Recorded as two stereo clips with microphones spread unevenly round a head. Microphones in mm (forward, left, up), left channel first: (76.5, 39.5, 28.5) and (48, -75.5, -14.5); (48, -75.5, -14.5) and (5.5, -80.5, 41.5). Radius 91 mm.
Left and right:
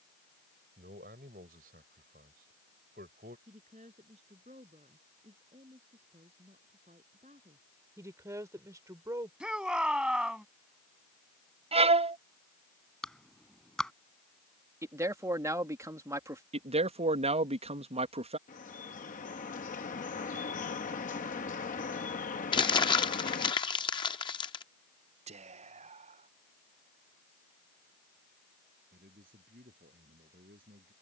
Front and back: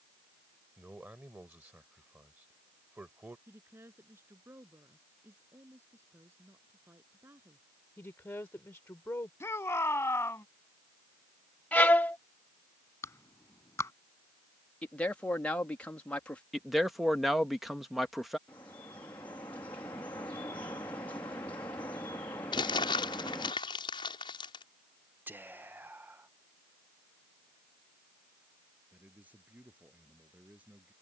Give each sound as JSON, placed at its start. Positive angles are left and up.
{"t": 0.8, "sound": "a man speaking", "azimuth_deg": -140}
{"t": 3.5, "sound": "a woman speaking", "azimuth_deg": -160}
{"t": 8.0, "sound": "a woman speaking", "azimuth_deg": -35}
{"t": 9.4, "sound": "a shout", "azimuth_deg": -20}
{"t": 11.7, "sound": "a violin", "azimuth_deg": -65}
{"t": 13.0, "sound": "a clap", "azimuth_deg": -5}
{"t": 14.8, "sound": "a man speaking", "azimuth_deg": -40}
{"t": 16.5, "sound": "a man speaking", "azimuth_deg": -75}
{"t": 18.5, "sound": "dripping", "azimuth_deg": 65}
{"t": 22.5, "sound": "crumpling", "azimuth_deg": 70}
{"t": 25.3, "sound": "whispering", "azimuth_deg": -105}
{"t": 28.9, "sound": "a man speaking", "azimuth_deg": -135}